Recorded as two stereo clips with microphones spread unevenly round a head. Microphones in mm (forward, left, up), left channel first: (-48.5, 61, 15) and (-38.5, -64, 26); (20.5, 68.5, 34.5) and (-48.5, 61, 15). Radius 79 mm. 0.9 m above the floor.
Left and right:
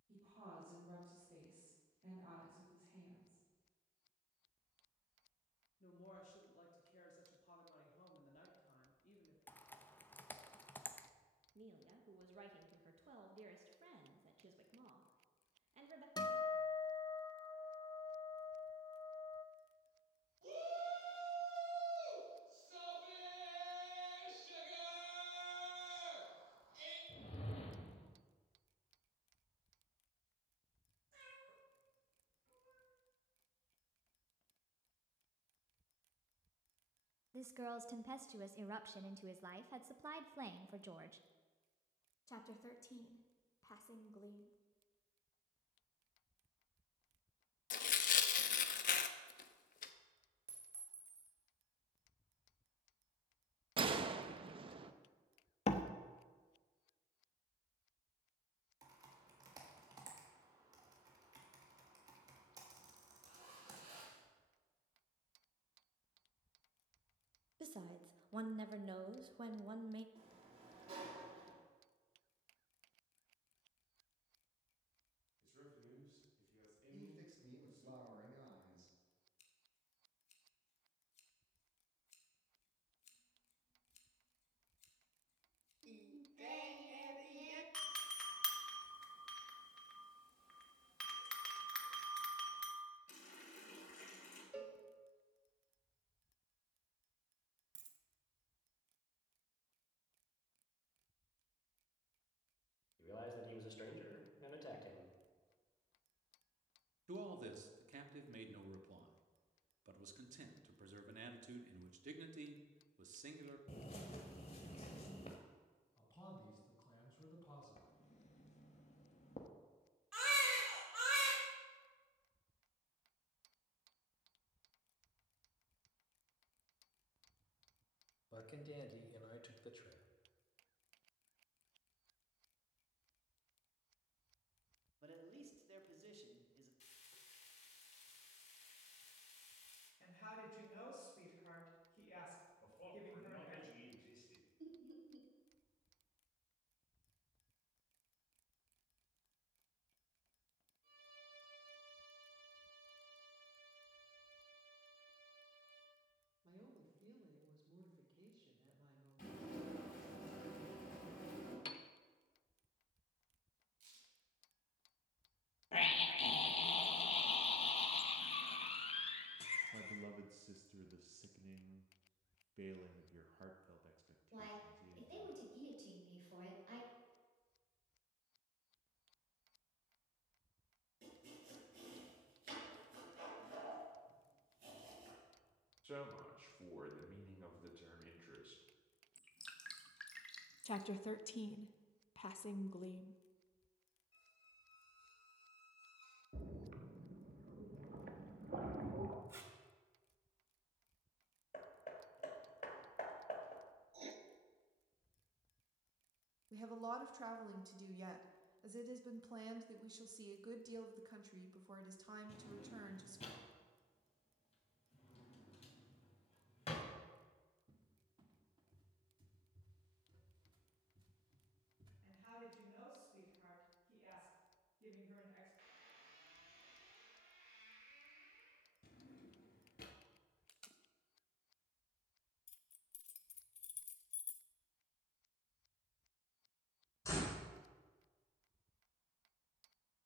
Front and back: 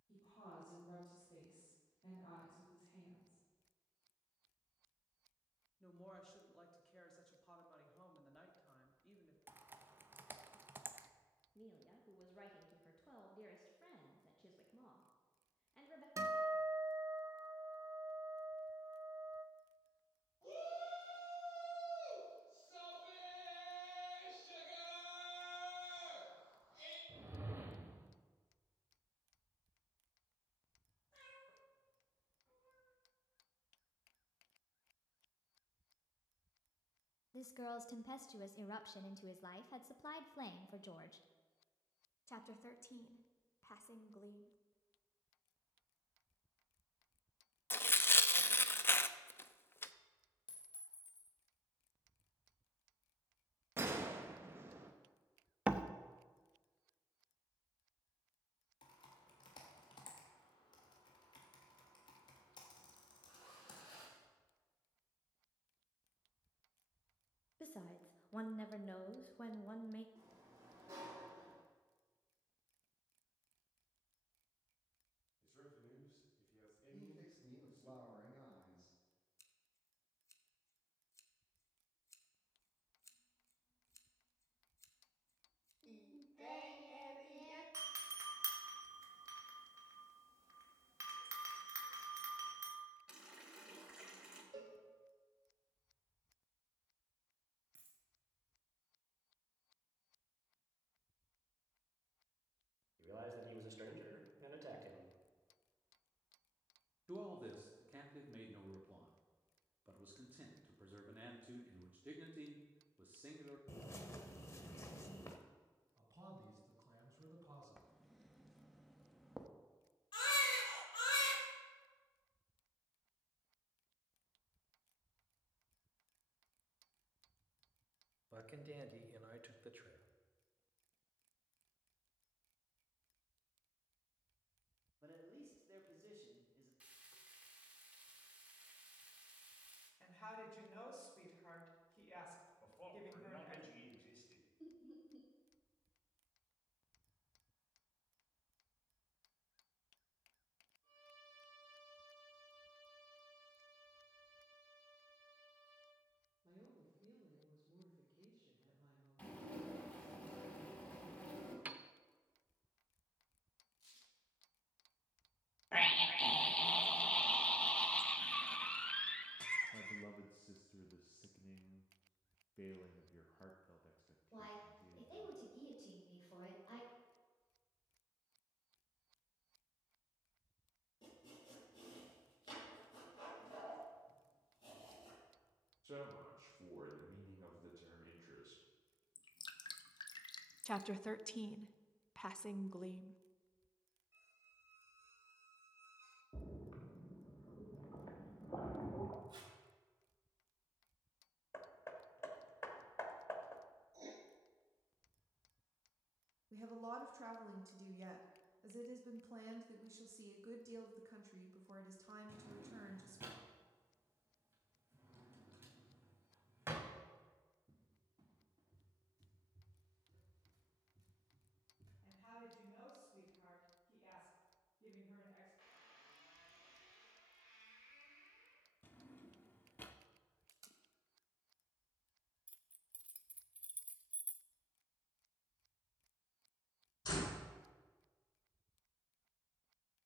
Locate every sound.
0.1 s a woman speaking: 35° right, 3.5 m
5.8 s a woman speaking: 90° left, 1.6 m
9.5 s typing on a keyboard: 160° left, 0.8 m
11.6 s a woman speaking: 90° right, 1.1 m
16.2 s a guitar: 150° left, 1.4 m
20.4 s a shout: 60° right, 5.5 m
27.1 s a whoosh: 130° left, 1.6 m
31.1 s a cat meowing: 75° right, 5.5 m
37.3 s a woman speaking: 20° right, 0.6 m
42.3 s a woman speaking: 55° left, 1.0 m
47.7 s tearing paper: 65° left, 0.6 m
50.5 s a clink: 10° right, 1.6 m
53.8 s a gunshot: 130° right, 0.8 m
55.7 s a door slam: 120° left, 0.9 m
58.8 s typing on a keyboard: 20° right, 1.4 m
63.2 s a zipper: 40° right, 4.5 m
67.6 s a woman speaking: 75° right, 0.8 m
70.2 s a sliding door: 120° right, 3 m
75.4 s a man speaking: 65° right, 5.5 m
76.9 s a man speaking: 80° right, 3.5 m
79.4 s scissors: 55° left, 1.1 m
85.8 s singing: 70° right, 0.8 m
87.7 s a doorbell: 175° left, 2 m
93.1 s a running tap: 105° left, 3.5 m
94.5 s a cowbell: 165° right, 2 m
97.8 s a dropped coin: 90° right, 1.0 m
103.0 s a man speaking: 150° left, 3 m
107.1 s a man speaking: 100° right, 1.4 m
113.7 s a bird: 40° left, 1.3 m
116.0 s a man speaking: 155° left, 4 m
117.8 s writing: 100° left, 1.2 m
120.1 s a baby crying: straight ahead, 2.5 m
128.3 s a man speaking: 135° left, 1.5 m
135.0 s a man speaking: 120° right, 2.0 m
136.8 s frying: 115° left, 2.5 m
140.0 s a woman speaking: 65° left, 3.5 m
142.6 s a man speaking: 70° left, 4.5 m
144.6 s laughter: 85° right, 2 m
150.8 s a violin: 70° right, 4.5 m
156.4 s a woman speaking: 125° right, 2 m
159.2 s dishes clattering: 75° left, 5 m
161.7 s a piano: 110° left, 0.6 m
163.8 s a crack: 55° right, 6.5 m
165.7 s a scream: 90° left, 1.1 m
169.7 s a man speaking: 75° right, 0.7 m
174.3 s a woman speaking: 50° right, 4 m
181.0 s chopping: 50° right, 7 m
185.8 s a man speaking: 165° right, 1.7 m
189.2 s dripping: 10° left, 0.7 m
190.7 s a woman speaking: 95° left, 0.7 m
194.1 s a squeak: 135° left, 1.5 m
196.3 s a splash: 55° right, 1.1 m
199.3 s tape being pulled: 155° right, 2 m
201.5 s hammering: 45° left, 1.3 m
203.9 s writing: 125° right, 1.2 m
206.5 s a woman speaking: 140° right, 1.2 m
212.3 s a drawer: 130° left, 2.5 m
217.7 s a cupboard door: 135° right, 1.9 m
222.0 s a woman speaking: 50° right, 5 m
225.6 s a squeak: 50° right, 7 m
228.8 s a drawer: 60° left, 0.8 m
230.5 s tape being pulled: 175° left, 0.9 m
232.5 s keys jangling: 120° left, 0.8 m
237.1 s a door slam: 25° left, 3 m